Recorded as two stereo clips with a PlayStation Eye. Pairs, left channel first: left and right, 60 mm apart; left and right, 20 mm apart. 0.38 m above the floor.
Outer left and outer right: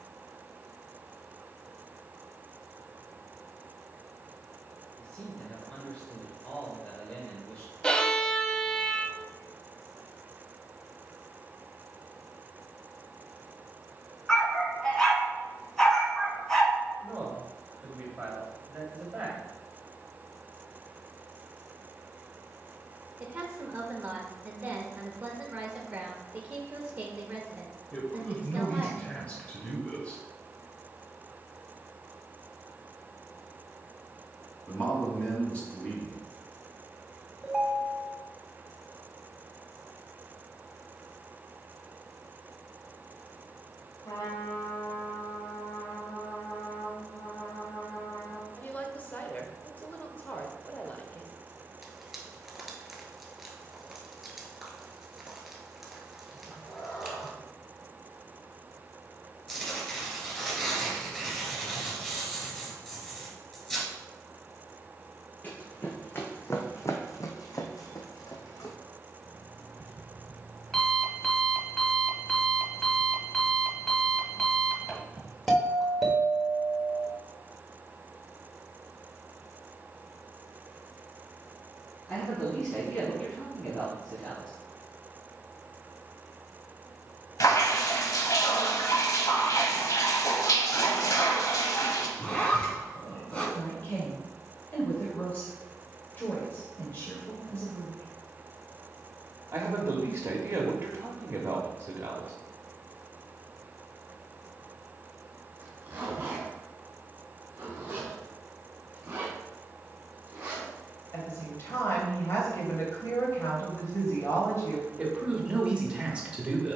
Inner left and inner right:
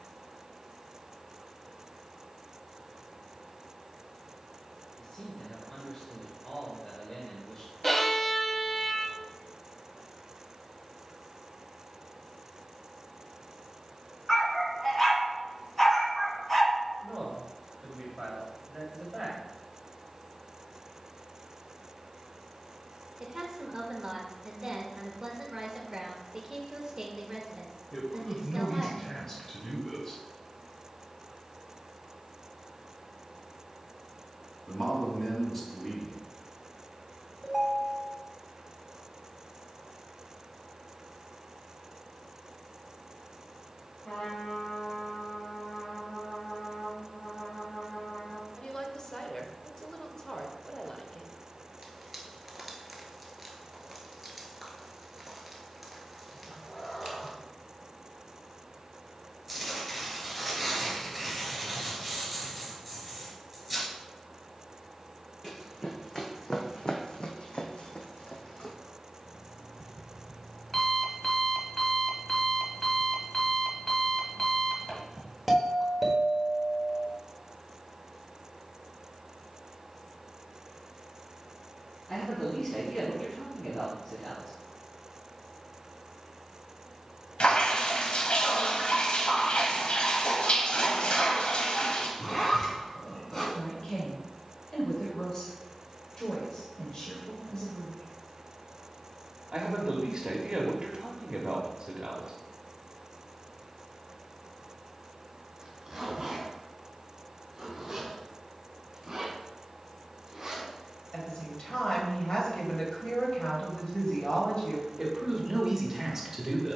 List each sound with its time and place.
5.0 s a man speaking: 25° left (ahead or behind), 1.3 m
7.8 s a violin: 15° left (ahead or behind), 0.5 m
14.3 s a dog barking: 10° left (ahead or behind), 1.7 m
17.0 s a man speaking: 20° right (ahead or behind), 2.5 m
23.2 s a woman speaking: 25° right (ahead or behind), 0.9 m
27.9 s a man speaking: 25° left (ahead or behind), 1.3 m
34.7 s a man speaking: 25° left (ahead or behind), 2.5 m
37.4 s a ringtone: 10° right (ahead or behind), 1.5 m
44.0 s a trumpet: 75° left (ahead or behind), 1.8 m
48.6 s a woman speaking: 30° left (ahead or behind), 0.9 m
51.8 s frying: 5° right (ahead or behind), 1.4 m
56.3 s a cat meowing: 55° left (ahead or behind), 3 m
59.5 s tearing paper: 5° left (ahead or behind), 2.5 m
65.4 s running footsteps: 25° left (ahead or behind), 1.5 m; by 68.8 s 65° left (ahead or behind), 1.3 m
69.2 s an alarm clock: 5° left (ahead or behind), 1.3 m
75.5 s a doorbell: 5° left (ahead or behind), 1.5 m
82.1 s a man speaking: 10° left (ahead or behind), 3 m
87.4 s dripping: 70° left (ahead or behind), 1.0 m
92.2 s a zipper: 25° left (ahead or behind), 2 m
93.5 s a woman speaking: 35° left (ahead or behind), 1.6 m
99.5 s a man speaking: 40° right (ahead or behind), 1.0 m
105.6 s a zipper: 30° right (ahead or behind), 2.5 m
111.1 s a woman speaking: 50° left (ahead or behind), 2 m
115.0 s a man speaking: 20° right (ahead or behind), 1.2 m